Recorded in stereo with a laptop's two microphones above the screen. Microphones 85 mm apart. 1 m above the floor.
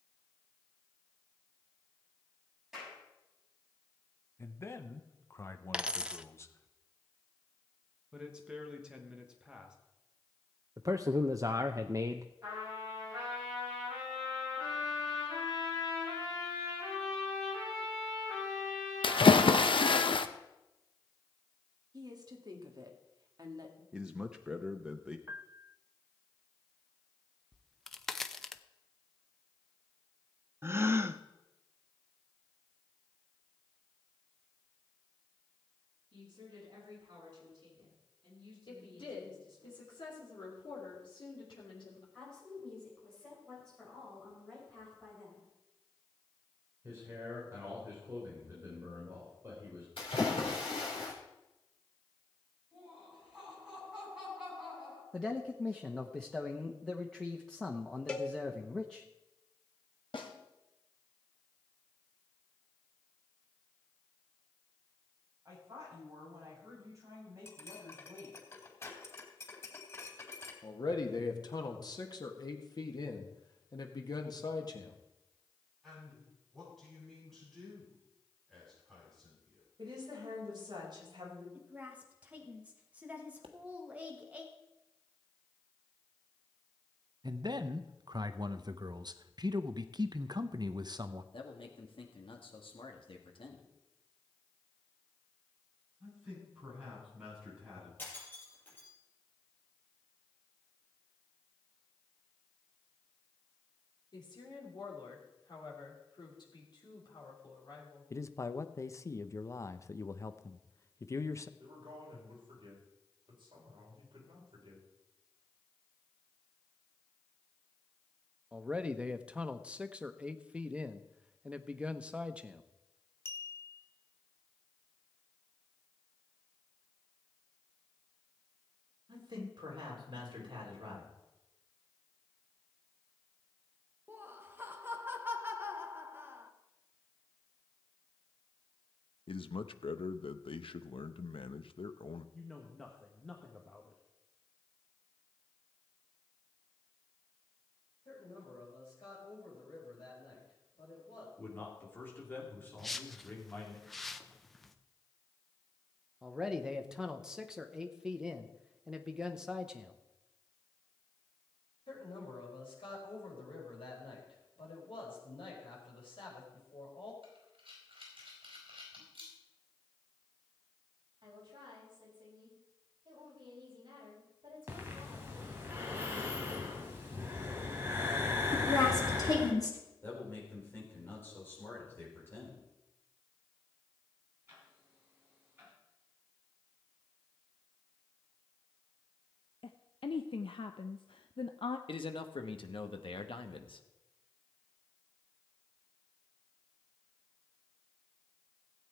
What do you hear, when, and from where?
2.7 s a clap: 5° right (ahead or behind), 7 m
4.4 s a man speaking: 30° left (ahead or behind), 0.8 m
5.7 s a dropped coin: 10° right (ahead or behind), 0.6 m
8.1 s a man speaking: 10° right (ahead or behind), 1.3 m
10.8 s a man speaking: 40° right (ahead or behind), 0.6 m
12.4 s a trumpet: 30° right (ahead or behind), 7.5 m
19.0 s a splash: 65° left (ahead or behind), 0.7 m
21.9 s a woman speaking: 45° right (ahead or behind), 1.6 m
23.9 s a man speaking: 10° right (ahead or behind), 0.8 m
25.3 s a piano: 25° right (ahead or behind), 0.6 m
27.5 s a crack: 5° left (ahead or behind), 0.7 m
30.6 s a gasp: 25° right (ahead or behind), 0.7 m
36.1 s a woman speaking: 50° right (ahead or behind), 8.5 m
38.7 s a woman speaking: 60° left (ahead or behind), 3 m
42.1 s a woman speaking: 5° left (ahead or behind), 5.5 m
46.8 s a man speaking: 30° right (ahead or behind), 3.5 m
50.0 s a splash: 75° left (ahead or behind), 4 m
52.7 s laughter: 10° right (ahead or behind), 8 m
55.1 s a man speaking: 5° left (ahead or behind), 1.0 m
58.1 s a cowbell: 10° left (ahead or behind), 1.2 m
60.1 s a snare drum: 70° left (ahead or behind), 1.8 m
65.5 s a woman speaking: 35° right (ahead or behind), 7 m
67.5 s cutlery clinking: 30° left (ahead or behind), 3 m
70.6 s a man speaking: 50° left (ahead or behind), 1.7 m
75.8 s a man speaking: centre (ahead or behind), 7 m
79.8 s a woman speaking: 50° right (ahead or behind), 4.5 m
81.5 s a woman speaking: 15° right (ahead or behind), 1.4 m
83.4 s a pop: 70° right (ahead or behind), 1.5 m
87.2 s a man speaking: 50° right (ahead or behind), 0.5 m
91.3 s a man speaking: 70° left (ahead or behind), 1.9 m
96.0 s a man speaking: 20° right (ahead or behind), 7.5 m
98.0 s breaking glass: 20° left (ahead or behind), 5 m
104.1 s a woman speaking: 50° left (ahead or behind), 3.5 m
108.1 s a man speaking: 35° left (ahead or behind), 0.6 m
111.6 s a man speaking: 60° right (ahead or behind), 4.5 m
118.5 s a man speaking: 10° right (ahead or behind), 0.9 m
123.2 s a clink: 30° left (ahead or behind), 0.8 m
129.1 s a man speaking: 55° right (ahead or behind), 4 m
134.1 s laughter: 25° right (ahead or behind), 1.0 m
139.3 s a man speaking: 75° left (ahead or behind), 0.6 m
142.3 s a man speaking: 5° left (ahead or behind), 1.0 m
148.1 s a man speaking: 55° left (ahead or behind), 5.5 m
151.4 s a man speaking: 20° left (ahead or behind), 3 m
152.8 s a whoosh: centre (ahead or behind), 0.6 m
156.2 s a man speaking: 10° right (ahead or behind), 0.9 m
161.9 s a man speaking: 70° left (ahead or behind), 4 m
167.2 s breathing: 70° right (ahead or behind), 4.5 m
171.2 s a woman speaking: 55° right (ahead or behind), 6 m
174.7 s breathing: 25° right (ahead or behind), 1.9 m
178.5 s a woman speaking: 40° left (ahead or behind), 2.5 m
180.0 s a man speaking: 25° left (ahead or behind), 4 m
184.5 s ticking: 25° right (ahead or behind), 3 m
189.6 s a woman speaking: 70° left (ahead or behind), 0.5 m
191.9 s a man speaking: 70° left (ahead or behind), 1.0 m